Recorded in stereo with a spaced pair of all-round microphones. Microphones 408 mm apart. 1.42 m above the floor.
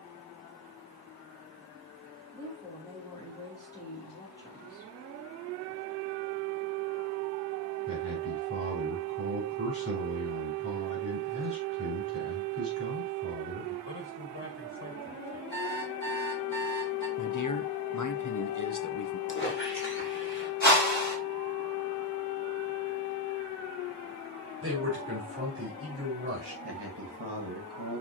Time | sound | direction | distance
2.3 | a woman speaking | 10° left (ahead or behind) | 3.5 m
7.9 | a man speaking | 35° right (ahead or behind) | 4.5 m
13.8 | a man speaking | 80° left | 1.8 m
15.5 | an alarm clock | 5° left (ahead or behind) | 4 m
17.2 | a man speaking | 50° left (ahead or behind) | 0.9 m
19.3 | a squeak | 30° left (ahead or behind) | 2 m
20.6 | a whoosh | 25° left (ahead or behind) | 4 m
24.6 | a man speaking | 35° right (ahead or behind) | 4.5 m
26.6 | a man speaking | 75° right (ahead or behind) | 2 m